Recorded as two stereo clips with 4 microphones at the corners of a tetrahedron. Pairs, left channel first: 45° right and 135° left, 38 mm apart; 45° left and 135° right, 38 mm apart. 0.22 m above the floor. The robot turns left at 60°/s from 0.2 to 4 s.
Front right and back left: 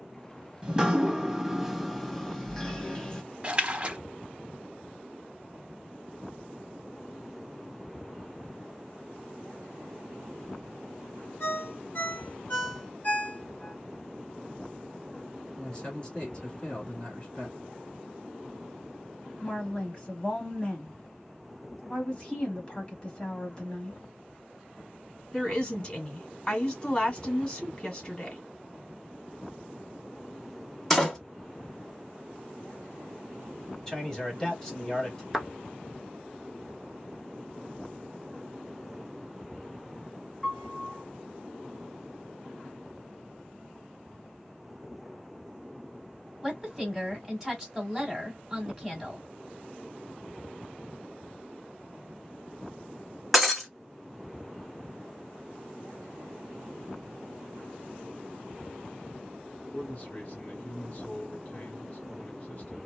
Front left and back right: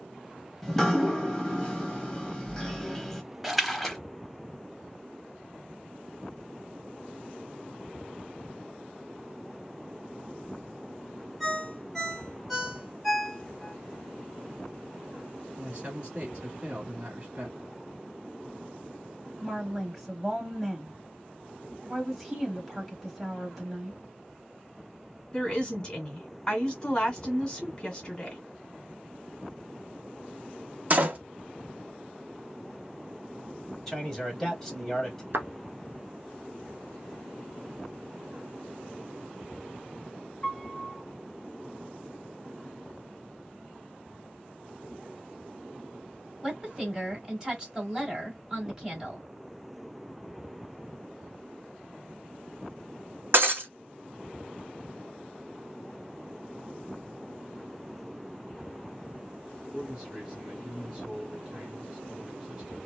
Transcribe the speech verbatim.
Seven states have failed in that respect. Marlanx, of all men. Why was he in the park at this hour of the night? There isn't any. I used the last in the soup yesterday. Chinese are adepts in the art of... Wet the finger and touch the letter on the candle. For this reason, the human soul retains its own existence.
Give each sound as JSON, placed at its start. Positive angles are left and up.
{"t": 0.6, "sound": "dripping", "azimuth_deg": 125, "distance_m": 0.8}
{"t": 3.4, "sound": "a splash", "azimuth_deg": 155, "distance_m": 0.6}
{"t": 11.4, "sound": "a ringtone", "azimuth_deg": -45, "distance_m": 1.2}
{"t": 15.6, "sound": "a man speaking", "azimuth_deg": -95, "distance_m": 1.4}
{"t": 19.4, "sound": "a woman speaking", "azimuth_deg": -45, "distance_m": 1.2}
{"t": 25.3, "sound": "a woman speaking", "azimuth_deg": -5, "distance_m": 1.4}
{"t": 30.9, "sound": "a door slam", "azimuth_deg": -120, "distance_m": 0.9}
{"t": 33.9, "sound": "a man speaking", "azimuth_deg": -15, "distance_m": 1.1}
{"t": 35.3, "sound": "a thud", "azimuth_deg": -135, "distance_m": 0.8}
{"t": 40.4, "sound": "a piano", "azimuth_deg": 35, "distance_m": 1.4}
{"t": 46.4, "sound": "a woman speaking", "azimuth_deg": -135, "distance_m": 1.5}
{"t": 53.3, "sound": "breaking glass", "azimuth_deg": -130, "distance_m": 0.7}
{"t": 59.7, "sound": "a man speaking", "azimuth_deg": -55, "distance_m": 1.3}